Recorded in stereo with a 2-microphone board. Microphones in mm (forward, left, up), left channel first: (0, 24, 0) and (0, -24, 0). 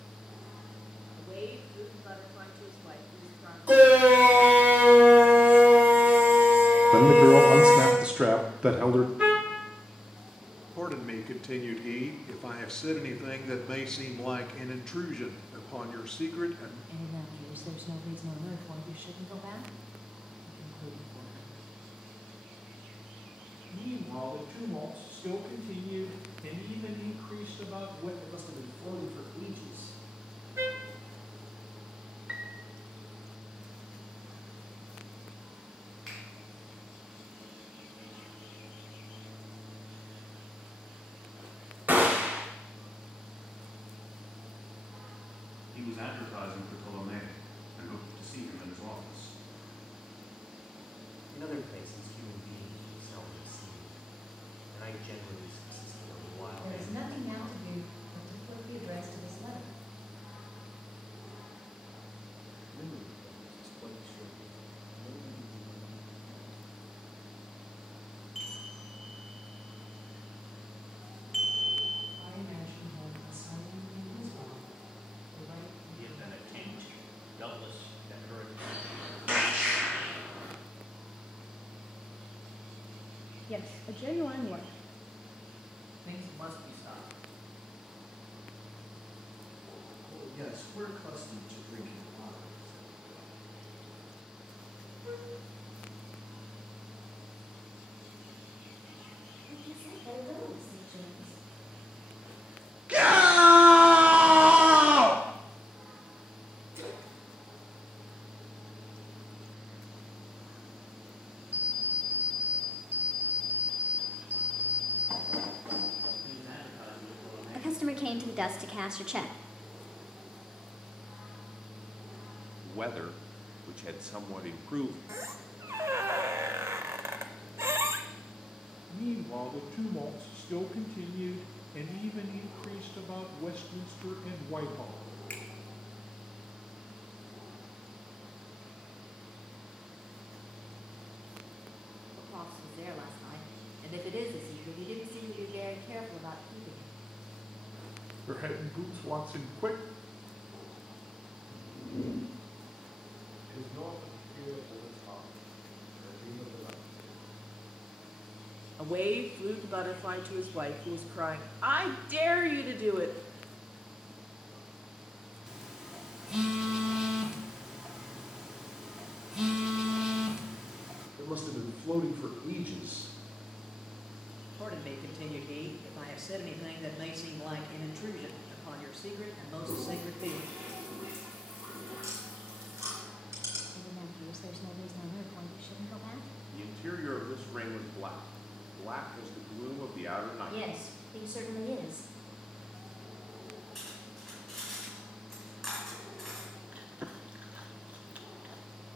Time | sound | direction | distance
1.2 | a woman speaking | 25° right (ahead or behind) | 1.6 m
3.7 | a shout | 35° right (ahead or behind) | 2.0 m
6.9 | a man speaking | 25° right (ahead or behind) | 0.8 m
9.2 | a trumpet | 20° right (ahead or behind) | 1.3 m
10.8 | a man speaking | 10° left (ahead or behind) | 0.9 m
16.9 | a woman speaking | 40° right (ahead or behind) | 1.3 m
23.7 | a man speaking | 35° right (ahead or behind) | 1.7 m
28.2 | a man speaking | 45° right (ahead or behind) | 3 m
30.6 | a trumpet | 75° right (ahead or behind) | 0.9 m
32.3 | a piano | 25° right (ahead or behind) | 0.7 m
36.1 | a finger snap | 5° right (ahead or behind) | 5.5 m
41.9 | a gunshot | 40° right (ahead or behind) | 1.3 m
45.7 | a man speaking | 15° right (ahead or behind) | 4 m
51.3 | a man speaking | 30° left (ahead or behind) | 2.0 m
56.6 | a woman speaking | 70° right (ahead or behind) | 2.5 m
62.7 | a man speaking | 5° left (ahead or behind) | 1.9 m
68.3 | a chime | 5° left (ahead or behind) | 1.5 m
72.2 | a woman speaking | 50° right (ahead or behind) | 3 m
76.0 | a man speaking | 40° right (ahead or behind) | 2 m
78.6 | a bird | 30° right (ahead or behind) | 4.5 m
83.5 | a woman speaking | 20° left (ahead or behind) | 0.6 m
86.0 | a man speaking | 60° right (ahead or behind) | 3 m
90.1 | a man speaking | 15° right (ahead or behind) | 3.5 m
95.0 | a flute | 35° right (ahead or behind) | 1.0 m
99.5 | a woman speaking | 55° right (ahead or behind) | 3.5 m
102.9 | a scream | 30° right (ahead or behind) | 0.8 m
106.8 | a splash | 55° right (ahead or behind) | 1.8 m
111.5 | an alarm clock | 35° right (ahead or behind) | 3 m
116.2 | a man speaking | 50° right (ahead or behind) | 2 m
117.5 | a woman speaking | 15° right (ahead or behind) | 0.8 m
122.7 | a man speaking | 20° right (ahead or behind) | 0.6 m
125.1 | a squeak | 70° right (ahead or behind) | 0.6 m
128.9 | a man speaking | 20° left (ahead or behind) | 0.7 m
135.3 | a finger snap | 30° left (ahead or behind) | 1.1 m
142.2 | a woman speaking | 45° right (ahead or behind) | 1.0 m
148.3 | a man speaking | 35° right (ahead or behind) | 0.7 m
151.5 | a whoosh | 80° left | 0.9 m
153.5 | a man speaking | 25° right (ahead or behind) | 2 m
158.8 | a woman speaking | 40° right (ahead or behind) | 0.7 m
165.5 | a phone buzzing | 15° right (ahead or behind) | 0.9 m
171.2 | a man speaking | 40° right (ahead or behind) | 1.9 m
174.6 | a man speaking | 10° right (ahead or behind) | 1.3 m
179.6 | a toilet flushing | 55° right (ahead or behind) | 4 m
182.0 | tapping | 80° right | 3 m
183.7 | a woman speaking | 20° left (ahead or behind) | 1.2 m
186.5 | a man speaking | 15° right (ahead or behind) | 1.0 m
190.5 | a woman speaking | 20° right (ahead or behind) | 2 m
193.8 | cutlery clinking | 5° right (ahead or behind) | 4 m
196.7 | chewing | 35° right (ahead or behind) | 0.8 m